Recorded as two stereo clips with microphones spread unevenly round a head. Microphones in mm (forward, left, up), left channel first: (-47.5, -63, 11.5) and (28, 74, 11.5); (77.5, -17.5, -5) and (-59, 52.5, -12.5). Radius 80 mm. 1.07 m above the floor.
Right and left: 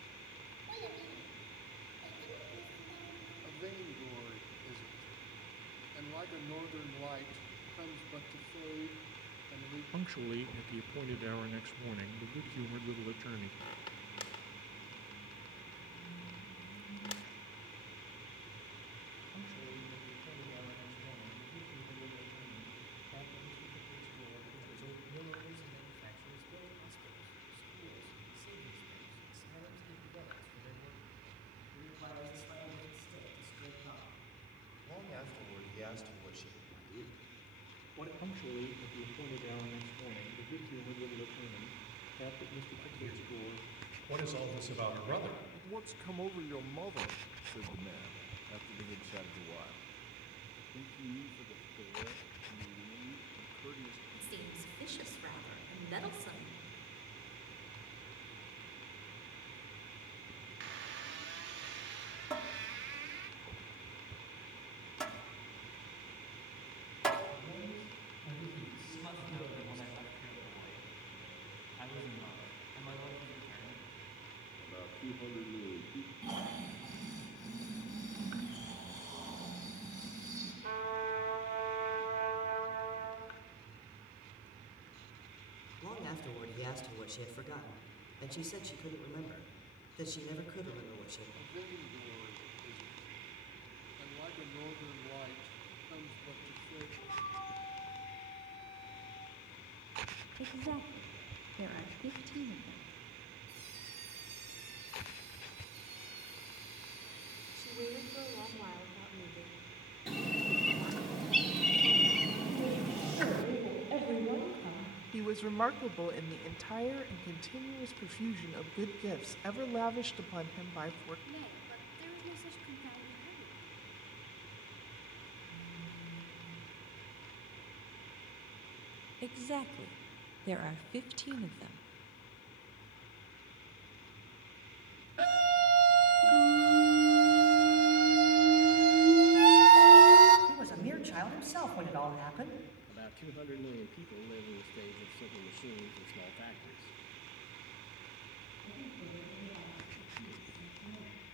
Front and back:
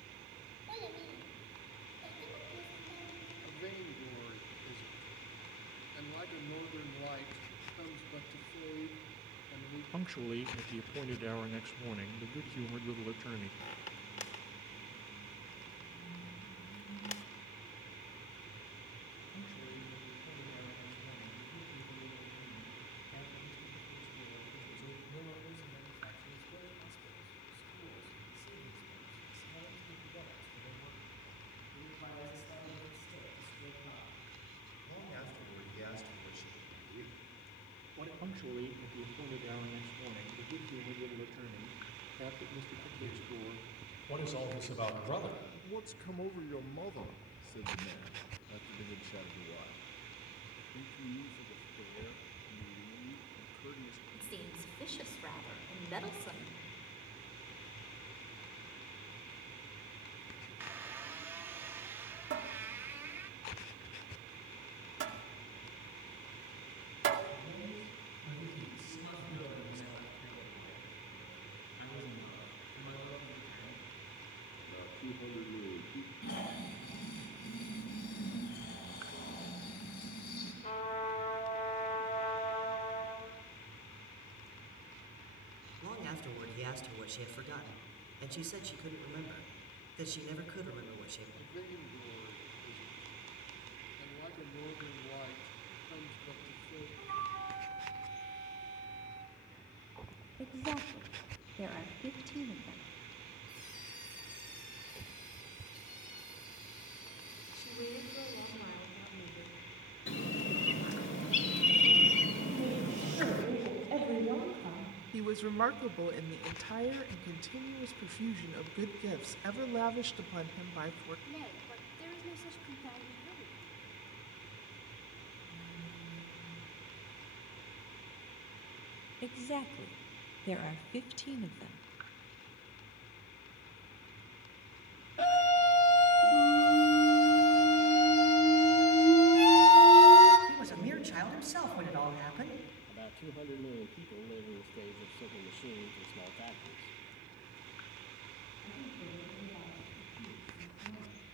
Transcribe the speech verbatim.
Hola, mira. Estamos visitando. A vein gourd is it, and like a northern light, comes but to fade and weep. Punctually at the appointed hour next morning, the good-humored little attorney. Punctually at the appointed hour next morning, the good-humored little attorney tapped at Mister Pickwick's door. What is all this about her brother? What's come over your mother? Said the man, after they had chatted a while. Think you for the fair, and courteous. It seems vicious, rather, and meddlesome. Long afterward, he asked her what she had forgotten, and she said she couldn't remember, that she never could remember what she had done. A vein gourd is it, and like a northern light, comes but to fade. Exactly. There are fifteen of them. She waited for a long while without moving. Surely will everyone come. He was remarkable in the entire and continuous profusion of good gifts ever lavished upon him by fortune. Nay, but there is no such confounded hurry. Exactly. There are fifteen of them. He was a mere child himself when it all happened. About two hundred million people live in the stage of simple machines and small factories.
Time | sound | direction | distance
0.7 | a child speaking | 100° left | 4.5 m
3.4 | a man speaking | 5° right | 1.7 m
9.9 | a man speaking | 65° left | 0.9 m
13.6 | a squeak | 65° right | 1.1 m
19.3 | a man speaking | 10° right | 7 m
25.1 | a man speaking | 20° left | 4 m
31.7 | a man speaking | 20° left | 8 m
34.9 | a man speaking | 30° right | 5.5 m
36.6 | a man speaking | 155° left | 3 m
38.2 | a man speaking | 170° right | 1.7 m
42.6 | a man speaking | 20° left | 5 m
45.5 | a man speaking | 15° right | 0.9 m
50.7 | a man speaking | 20° right | 1.1 m
54.1 | a woman speaking | 55° left | 3.5 m
60.6 | a squeak | 75° left | 1.0 m
62.3 | a cupboard door | 155° left | 2.5 m
67.3 | a man speaking | 160° left | 5.5 m
68.8 | a woman speaking | 30° right | 9.5 m
74.6 | a man speaking | 35° right | 3 m
76.2 | snoring | 10° right | 6.5 m
80.6 | a trumpet | 15° left | 4.5 m
85.8 | a man speaking | 175° left | 3 m
91.4 | a man speaking | 5° left | 2.5 m
97.0 | a flute | 175° left | 2.5 m
100.4 | a woman speaking | 65° left | 1.6 m
103.5 | a squeak | 10° left | 6.5 m
107.5 | a woman speaking | 10° right | 3 m
110.1 | a bird | 30° right | 2.5 m
112.4 | a woman speaking | 110° left | 7 m
115.1 | a woman speaking | 155° left | 1.2 m
121.3 | a woman speaking | 55° left | 2.5 m
125.5 | a phone buzzing | 65° left | 8 m
129.2 | a woman speaking | 15° left | 0.9 m
135.2 | a scream | 20° left | 1.6 m
140.5 | a man speaking | 140° left | 6 m
142.9 | a man speaking | 85° right | 0.9 m
148.6 | a woman speaking | 30° left | 7.5 m